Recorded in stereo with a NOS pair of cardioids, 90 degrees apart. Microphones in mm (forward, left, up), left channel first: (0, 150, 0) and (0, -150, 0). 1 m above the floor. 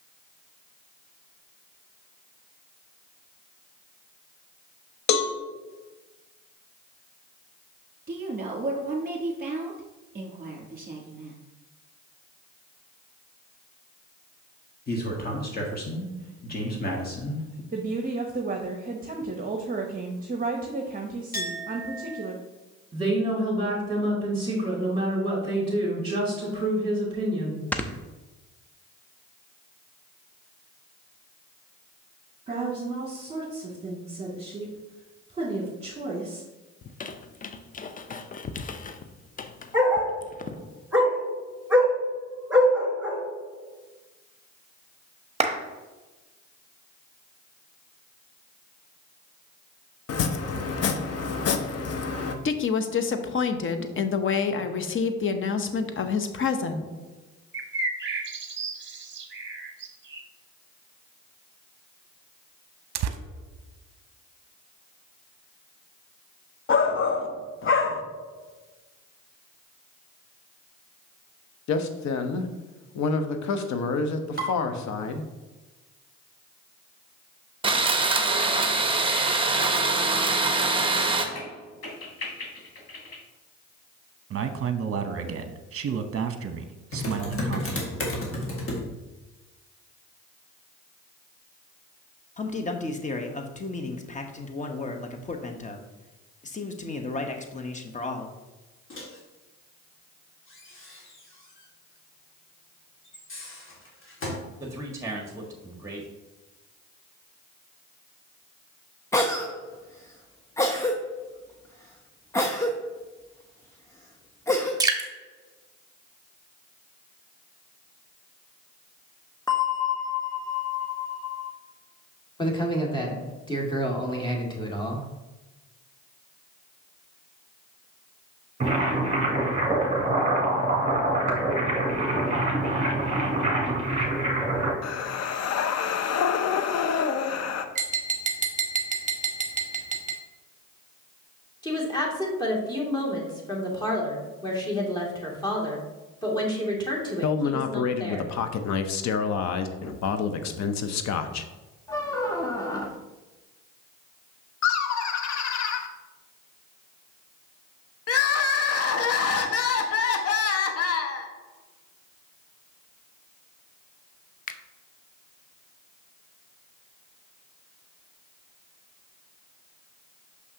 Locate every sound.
5.1 s a cowbell: 65° left, 0.9 m
8.1 s a woman speaking: 30° right, 2.5 m
14.9 s a man speaking: 30° left, 1.4 m
17.7 s a woman speaking: 30° right, 0.9 m
21.3 s a clink: 30° left, 2.5 m
22.9 s a woman speaking: 15° right, 2.5 m
27.7 s snoring: 5° left, 0.6 m
32.5 s a woman speaking: 20° right, 2 m
36.8 s a squeak: 30° left, 0.6 m
39.7 s a dog barking: 5° right, 3 m
45.4 s a clap: 20° right, 1.0 m
50.1 s chopping: 55° left, 0.8 m
52.5 s a woman speaking: 45° left, 0.8 m
57.5 s a bird: 40° right, 0.9 m
63.0 s tearing paper: 65° right, 0.7 m
66.7 s a shout: 45° left, 1.0 m
71.7 s a man speaking: 70° left, 1.0 m
74.4 s dishes clattering: 30° right, 2 m
77.6 s sawing: 15° right, 0.9 m
81.3 s a crack: 55° left, 2.5 m
84.3 s a man speaking: 50° right, 0.9 m
86.9 s typing on a keyboard: 50° left, 2 m
92.4 s a man speaking: 25° left, 1.1 m
98.9 s a microwave: 45° left, 2 m
104.6 s a man speaking: 10° right, 1.5 m
109.1 s a cough: 10° left, 0.8 m
114.8 s dripping: 15° right, 1.1 m
119.5 s a bell: 15° left, 1.2 m
122.4 s a man speaking: 15° left, 1.9 m
128.6 s boiling: 20° right, 2 m
134.8 s breathing: 55° left, 0.6 m
137.8 s tapping: 25° right, 1.1 m
141.6 s a woman speaking: 15° left, 2.5 m
147.2 s a man speaking: 65° left, 0.7 m
151.9 s a squeak: 10° left, 1.1 m
154.6 s laughter: 65° left, 1.0 m
158.1 s crying: 50° left, 0.8 m
164.5 s a finger snap: 30° left, 0.5 m